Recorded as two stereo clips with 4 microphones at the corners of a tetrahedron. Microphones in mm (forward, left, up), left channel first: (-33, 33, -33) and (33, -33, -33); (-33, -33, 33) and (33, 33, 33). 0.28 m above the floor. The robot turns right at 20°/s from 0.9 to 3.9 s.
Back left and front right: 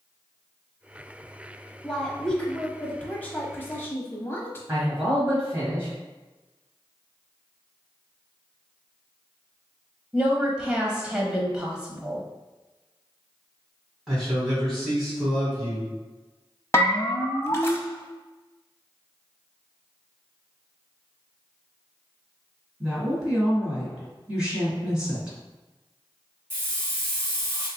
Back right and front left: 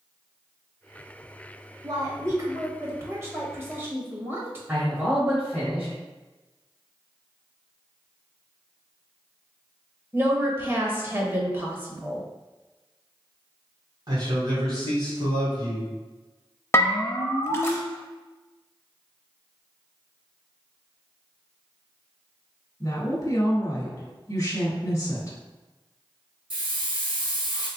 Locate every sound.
1.8 s a woman speaking: 50° left, 1.1 m; by 4.6 s 90° left, 1.1 m
4.7 s a man speaking: 20° right, 1.5 m
10.1 s a woman speaking: 20° left, 0.9 m
14.1 s a man speaking: 35° left, 1.6 m
16.7 s a bell: 175° left, 0.6 m
22.8 s a woman speaking: 120° right, 1.5 m
26.5 s a hiss: 20° left, 1.2 m